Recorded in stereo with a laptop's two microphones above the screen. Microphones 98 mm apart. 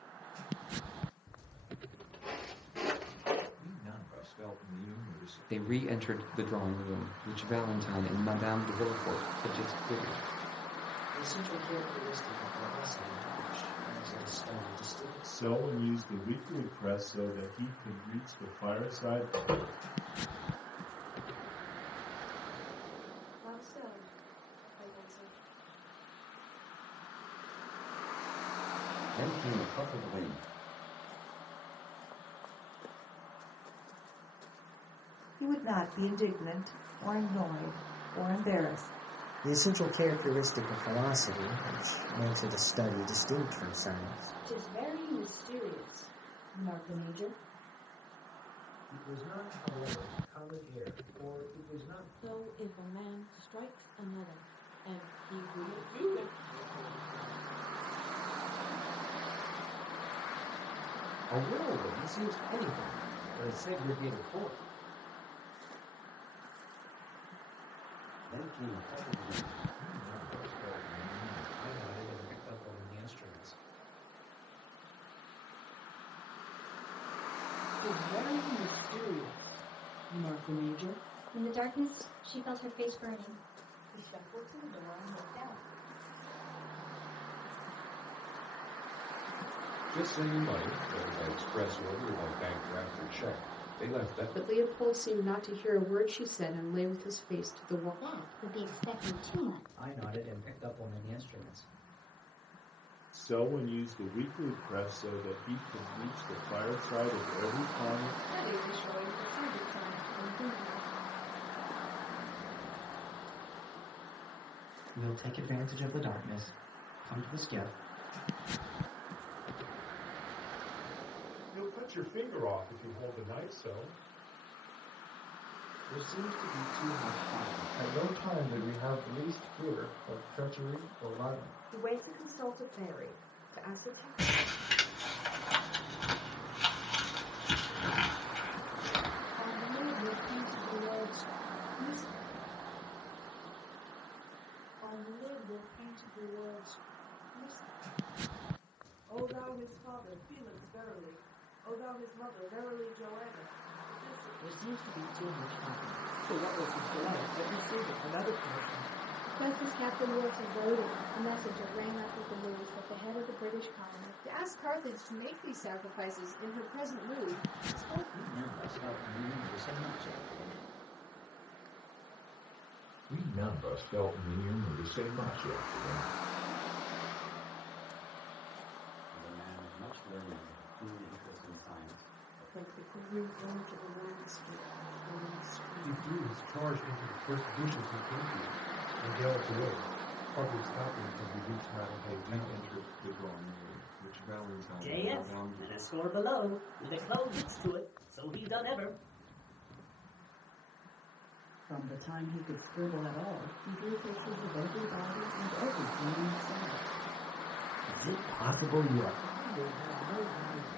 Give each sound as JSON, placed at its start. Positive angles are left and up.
{"t": 1.3, "sound": "footsteps", "side_deg": 25, "distance_m": 1.5}
{"t": 3.6, "sound": "a man speaking", "side_deg": -10, "distance_m": 1.0}
{"t": 5.5, "sound": "a man speaking", "side_deg": 10, "distance_m": 0.5}
{"t": 11.1, "sound": "a man speaking", "side_deg": 10, "distance_m": 1.2}
{"t": 15.2, "sound": "a man speaking", "side_deg": 40, "distance_m": 0.9}
{"t": 19.3, "sound": "a door slam", "side_deg": -50, "distance_m": 1.6}
{"t": 23.4, "sound": "a woman speaking", "side_deg": -35, "distance_m": 1.6}
{"t": 29.1, "sound": "a man speaking", "side_deg": -25, "distance_m": 0.6}
{"t": 35.4, "sound": "a woman speaking", "side_deg": 25, "distance_m": 0.5}
{"t": 39.4, "sound": "a man speaking", "side_deg": -30, "distance_m": 0.5}
{"t": 44.5, "sound": "a woman speaking", "side_deg": -15, "distance_m": 1.2}
{"t": 48.9, "sound": "a man speaking", "side_deg": -40, "distance_m": 1.7}
{"t": 52.2, "sound": "a woman speaking", "side_deg": 60, "distance_m": 0.6}
{"t": 55.6, "sound": "a woman speaking", "side_deg": 0, "distance_m": 0.9}
{"t": 61.3, "sound": "a man speaking", "side_deg": -35, "distance_m": 0.7}
{"t": 68.3, "sound": "a man speaking", "side_deg": -35, "distance_m": 1.1}
{"t": 69.8, "sound": "a man speaking", "side_deg": -45, "distance_m": 1.6}
{"t": 71.5, "sound": "a man speaking", "side_deg": 5, "distance_m": 1.0}
{"t": 77.8, "sound": "a woman speaking", "side_deg": 15, "distance_m": 0.8}
{"t": 81.3, "sound": "a woman speaking", "side_deg": -45, "distance_m": 1.6}
{"t": 83.9, "sound": "a woman speaking", "side_deg": -40, "distance_m": 1.4}
{"t": 89.9, "sound": "a man speaking", "side_deg": -10, "distance_m": 1.0}
{"t": 94.3, "sound": "a woman speaking", "side_deg": 10, "distance_m": 0.9}
{"t": 98.0, "sound": "a woman speaking", "side_deg": 50, "distance_m": 0.7}
{"t": 99.8, "sound": "a man speaking", "side_deg": -45, "distance_m": 1.5}
{"t": 103.1, "sound": "a man speaking", "side_deg": 30, "distance_m": 0.5}
{"t": 108.3, "sound": "a woman speaking", "side_deg": -50, "distance_m": 0.9}
{"t": 115.0, "sound": "a man speaking", "side_deg": -50, "distance_m": 1.3}
{"t": 121.5, "sound": "a man speaking", "side_deg": -40, "distance_m": 1.5}
{"t": 125.9, "sound": "a man speaking", "side_deg": -50, "distance_m": 1.4}
{"t": 127.8, "sound": "a man speaking", "side_deg": -50, "distance_m": 1.1}
{"t": 131.7, "sound": "a man speaking", "side_deg": 20, "distance_m": 0.8}
{"t": 134.2, "sound": "crumpling", "side_deg": 5, "distance_m": 1.2}
{"t": 139.4, "sound": "a woman speaking", "side_deg": -45, "distance_m": 1.6}
{"t": 144.8, "sound": "a woman speaking", "side_deg": -45, "distance_m": 1.5}
{"t": 149.1, "sound": "a woman speaking", "side_deg": -20, "distance_m": 1.0}
{"t": 154.4, "sound": "a man speaking", "side_deg": -10, "distance_m": 0.5}
{"t": 156.3, "sound": "a woman speaking", "side_deg": 25, "distance_m": 0.6}
{"t": 159.4, "sound": "a woman speaking", "side_deg": -50, "distance_m": 0.7}
{"t": 164.2, "sound": "a woman speaking", "side_deg": -35, "distance_m": 0.6}
{"t": 168.1, "sound": "a man speaking", "side_deg": -5, "distance_m": 0.9}
{"t": 173.1, "sound": "a man speaking", "side_deg": -55, "distance_m": 1.4}
{"t": 179.1, "sound": "a man speaking", "side_deg": 15, "distance_m": 1.2}
{"t": 182.5, "sound": "a woman speaking", "side_deg": -25, "distance_m": 0.7}
{"t": 185.8, "sound": "a man speaking", "side_deg": -20, "distance_m": 1.4}
{"t": 192.1, "sound": "a man speaking", "side_deg": 15, "distance_m": 1.3}
{"t": 194.8, "sound": "a man speaking", "side_deg": 25, "distance_m": 0.5}
{"t": 201.7, "sound": "a woman speaking", "side_deg": -25, "distance_m": 1.1}
{"t": 207.9, "sound": "a man speaking", "side_deg": 20, "distance_m": 0.6}
{"t": 209.2, "sound": "a man speaking", "side_deg": -55, "distance_m": 1.1}